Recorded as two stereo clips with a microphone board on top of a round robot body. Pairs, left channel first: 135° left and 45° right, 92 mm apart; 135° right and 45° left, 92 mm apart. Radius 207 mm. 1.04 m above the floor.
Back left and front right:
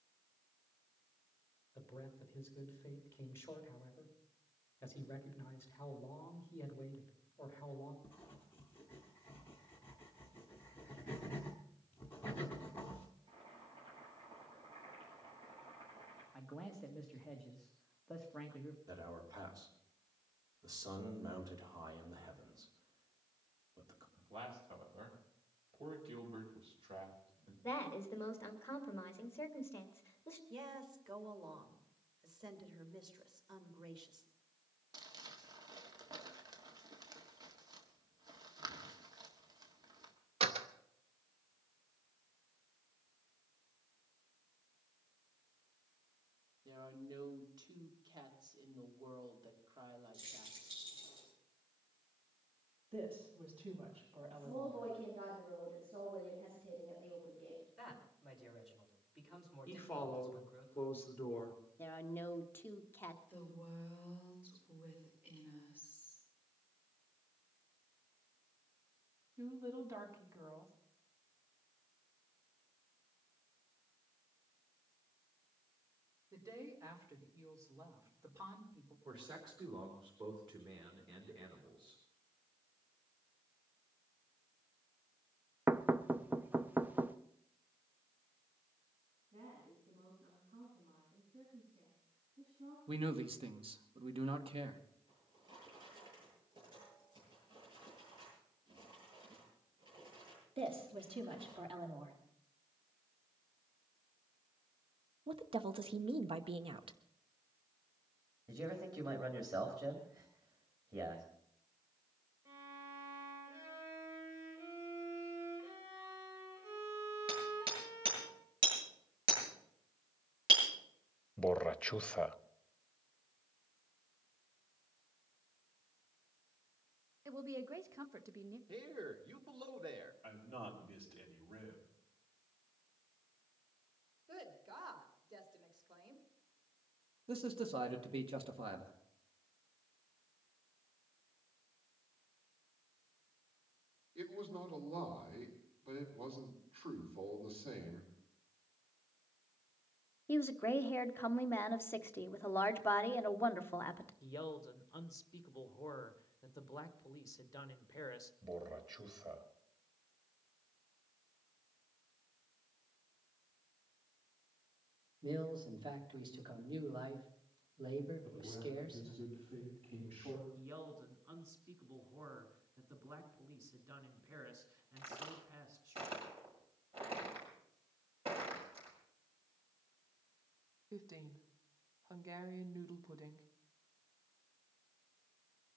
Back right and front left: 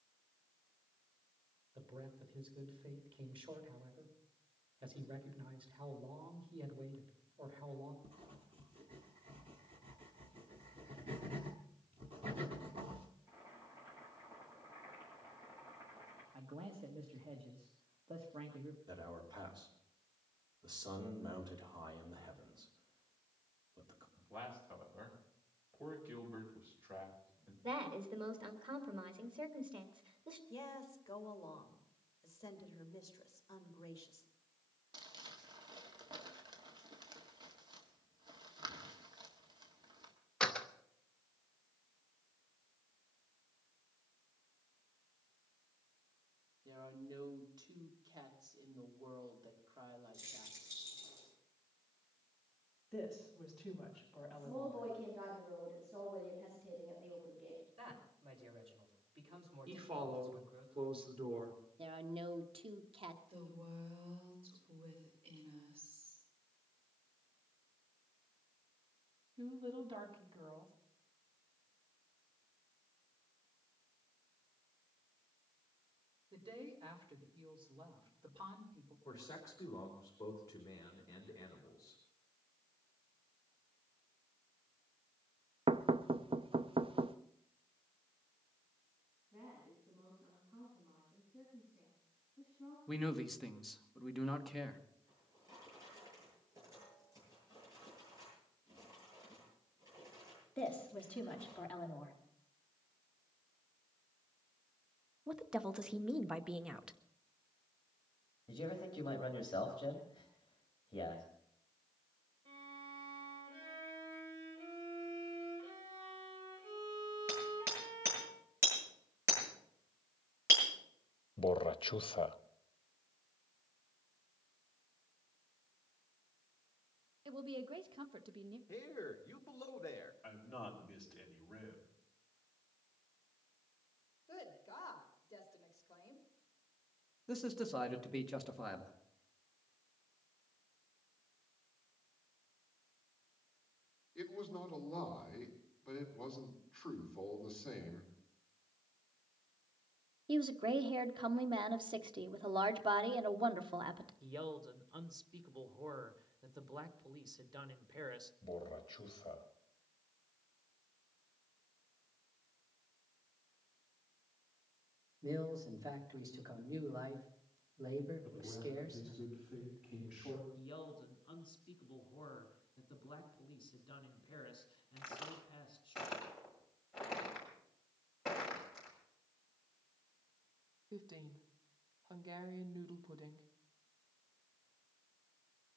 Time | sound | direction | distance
1.8 | a man speaking | 70° left | 3.5 m
8.0 | writing | 65° left | 0.9 m
13.3 | boiling | 20° right | 8 m
16.3 | a man speaking | 50° left | 1.8 m
18.9 | a man speaking | 5° left | 4 m
24.2 | a man speaking | 25° right | 6.5 m
27.6 | a woman speaking | 75° left | 2.5 m
30.5 | a woman speaking | 85° right | 3 m
34.9 | crumpling | 5° left | 1.6 m
40.4 | a door slam | 55° right | 0.7 m
46.6 | a woman speaking | straight ahead | 3 m
50.1 | keys jangling | 15° right | 7 m
52.9 | a woman speaking | 40° right | 7 m
54.3 | a woman speaking | 20° right | 8.5 m
57.8 | a man speaking | 45° left | 5.5 m
59.7 | a woman speaking | 70° left | 3 m
61.8 | a woman speaking | 65° left | 1.4 m
63.3 | a woman speaking | 30° left | 4.5 m
69.4 | a woman speaking | 15° left | 3.5 m
76.3 | a woman speaking | 15° left | 4.5 m
79.0 | a man speaking | 75° right | 3.5 m
85.7 | knocking | 25° left | 0.6 m
89.3 | a woman speaking | 30° right | 9.5 m
92.9 | a man speaking | 45° right | 1.8 m
95.1 | a drawer | 10° right | 10 m
100.6 | a woman speaking | 60° right | 3.5 m
105.3 | a woman speaking | 35° right | 1.1 m
108.5 | a man speaking | 90° right | 2.5 m
112.5 | a violin | 15° left | 4.5 m
117.3 | hammering | 20° right | 8 m
121.4 | a man speaking | 145° right | 0.7 m
127.2 | a woman speaking | 15° left | 1.1 m
128.7 | a man speaking | 80° right | 1.9 m
130.2 | a man speaking | 50° right | 6 m
134.3 | a woman speaking | 80° right | 3 m
137.3 | a man speaking | 45° right | 1.7 m
144.2 | a man speaking | 50° right | 4 m
150.3 | a woman speaking | 70° left | 1.2 m
154.2 | a man speaking | 85° left | 1.4 m
158.4 | a man speaking | 90° right | 2.5 m
165.2 | a man speaking | 5° right | 3 m
168.2 | a man speaking | 30° right | 9 m
170.6 | a man speaking | 100° right | 3.5 m
175.0 | a crack | 40° right | 7 m
180.9 | a woman speaking | 10° left | 1.9 m